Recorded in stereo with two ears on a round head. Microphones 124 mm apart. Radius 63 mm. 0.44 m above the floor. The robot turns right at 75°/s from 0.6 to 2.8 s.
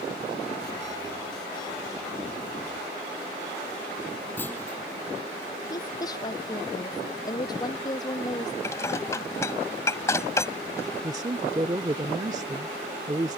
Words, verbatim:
These fish-like vehicles, in which one feels one knows them. They seem to get over them nicely, at least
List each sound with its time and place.
4.4 s a clunk: 15° left (ahead or behind)
5.7 s a woman speaking: 30° left (ahead or behind)
8.6 s dishes clattering: 20° left (ahead or behind)
11.0 s a man speaking: 25° right (ahead or behind)